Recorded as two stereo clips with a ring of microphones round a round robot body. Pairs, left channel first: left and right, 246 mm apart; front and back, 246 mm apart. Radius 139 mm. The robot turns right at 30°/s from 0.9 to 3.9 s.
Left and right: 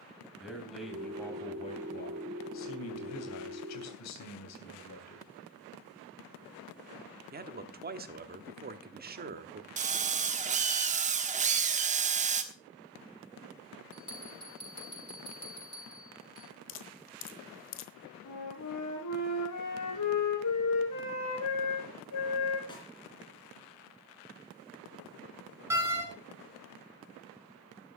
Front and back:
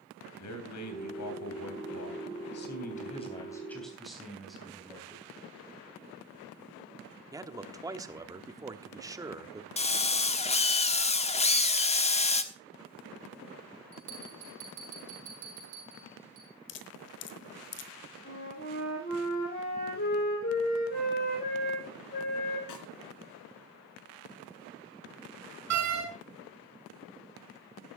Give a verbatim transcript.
There it lay in the gobble of white water, seeming to his eyes just the same as how he loved it. He had to look twice, however, before he could be sure that...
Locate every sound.
0.4 s a man speaking: straight ahead, 3 m; by 5.3 s 90° left, 3 m
7.3 s a man speaking: 110° right, 1.2 m
9.8 s a drill: 50° right, 1.3 m
13.9 s a bell: 160° left, 6 m
16.7 s dripping: 50° left, 1.0 m
18.2 s a flute: 60° left, 5.5 m
22.7 s a snare drum: 15° left, 3 m
25.7 s a door slam: 170° right, 5 m